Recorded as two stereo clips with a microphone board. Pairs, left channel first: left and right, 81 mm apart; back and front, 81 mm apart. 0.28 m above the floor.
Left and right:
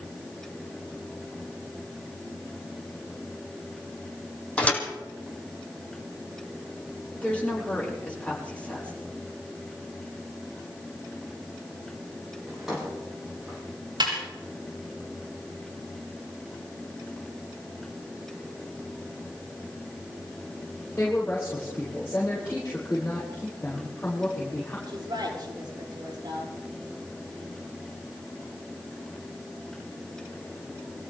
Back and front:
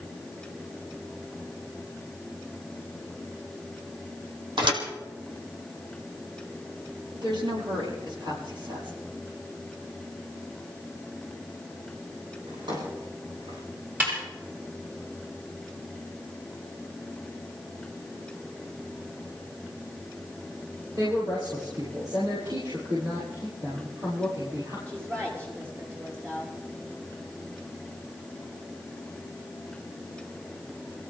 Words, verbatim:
There's no hurry, as Copley says. They were restless pupils, and their teacher could not keep them from looking behind. She's right, she whispered to herself.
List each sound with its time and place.
4.6 s a thud: 15° left, 3 m
7.1 s a woman speaking: 15° left, 7.5 m
12.5 s a drawer: 5° right, 8 m
14.0 s a snare drum: 65° right, 7.5 m
21.0 s a woman speaking: 30° left, 8 m
24.9 s a woman speaking: 60° right, 6.5 m